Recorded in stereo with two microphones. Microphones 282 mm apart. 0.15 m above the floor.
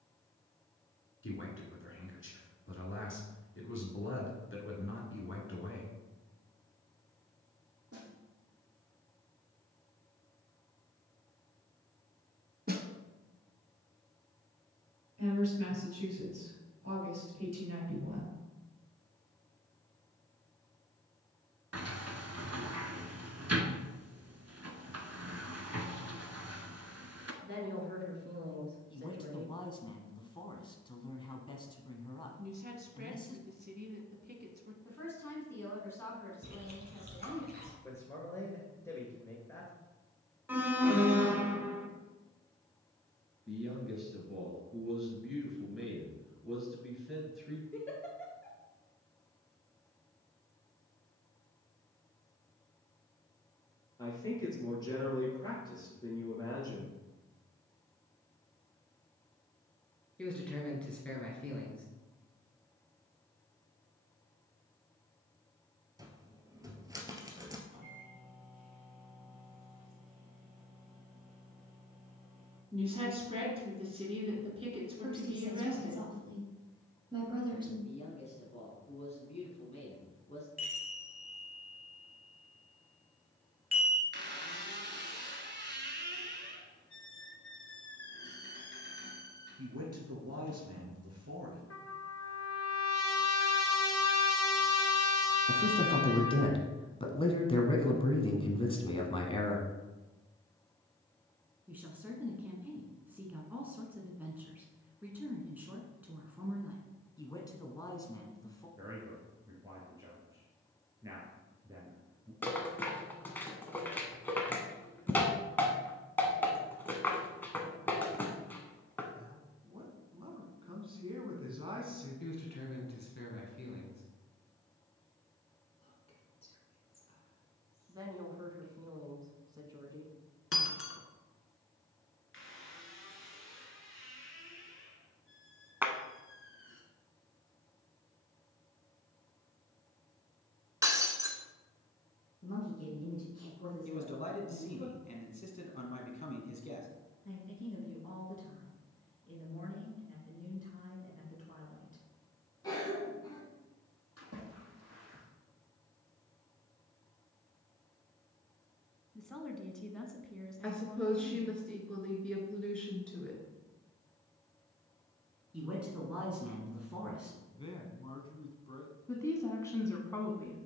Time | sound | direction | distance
1.2 | a man speaking | 45° left (ahead or behind) | 2 m
7.9 | a snare drum | 55° right (ahead or behind) | 2.5 m
12.7 | a snare drum | 35° right (ahead or behind) | 0.6 m
15.2 | a woman speaking | 60° right (ahead or behind) | 4 m
21.7 | a sliding door | 60° right (ahead or behind) | 0.7 m
27.4 | a woman speaking | 35° right (ahead or behind) | 1.6 m
28.9 | a man speaking | 15° left (ahead or behind) | 1.0 m
32.4 | a woman speaking | 35° right (ahead or behind) | 1.2 m
34.9 | a woman speaking | 10° left (ahead or behind) | 1.8 m
36.4 | chewing | 35° right (ahead or behind) | 1.8 m
37.8 | a man speaking | 10° left (ahead or behind) | 2.5 m
40.5 | an alarm | 5° right (ahead or behind) | 0.8 m
43.5 | a man speaking | centre (ahead or behind) | 2.5 m
47.7 | a giggle | 5° left (ahead or behind) | 2 m
54.0 | a man speaking | 15° left (ahead or behind) | 3.5 m
60.2 | a man speaking | 5° left (ahead or behind) | 2.0 m
66.0 | a cupboard door | 15° right (ahead or behind) | 1.2 m
67.7 | a microwave | 25° right (ahead or behind) | 3.5 m
72.7 | a woman speaking | 20° right (ahead or behind) | 2.5 m
75.0 | a woman speaking | 15° right (ahead or behind) | 2.5 m
77.8 | a man speaking | 25° left (ahead or behind) | 1.8 m
80.6 | a chime | 60° right (ahead or behind) | 1.5 m
84.1 | a squeak | 40° right (ahead or behind) | 0.8 m
89.6 | a man speaking | 60° right (ahead or behind) | 2 m
91.7 | a trumpet | 60° left (ahead or behind) | 1.2 m
95.5 | a man speaking | 20° left (ahead or behind) | 1.1 m
101.7 | a woman speaking | 5° right (ahead or behind) | 1.4 m
107.2 | a man speaking | 15° left (ahead or behind) | 1.2 m
108.8 | a man speaking | 10° right (ahead or behind) | 2.5 m
112.4 | a rattle | 5° left (ahead or behind) | 1.0 m
119.2 | a man speaking | 20° right (ahead or behind) | 1.5 m
122.2 | a man speaking | 40° left (ahead or behind) | 1.4 m
125.8 | whispering | 20° left (ahead or behind) | 2 m
127.9 | a woman speaking | 15° right (ahead or behind) | 1.3 m
130.5 | breaking glass | 50° left (ahead or behind) | 1.2 m
132.3 | a squeak | 45° left (ahead or behind) | 1.8 m
135.8 | a clap | 5° right (ahead or behind) | 0.9 m
140.8 | breaking glass | 10° right (ahead or behind) | 0.9 m
142.4 | a woman speaking | 30° left (ahead or behind) | 2 m
143.8 | a man speaking | 25° left (ahead or behind) | 1.2 m
147.2 | a woman speaking | 30° left (ahead or behind) | 2.5 m
152.6 | a cough | 15° left (ahead or behind) | 1.9 m
154.2 | a splash | 60° right (ahead or behind) | 3 m
159.2 | a woman speaking | centre (ahead or behind) | 1.1 m
160.6 | a woman speaking | 5° left (ahead or behind) | 1.9 m
165.5 | a man speaking | 5° right (ahead or behind) | 1.9 m
167.5 | a man speaking | 20° left (ahead or behind) | 1.0 m
169.1 | a woman speaking | 10° left (ahead or behind) | 1.1 m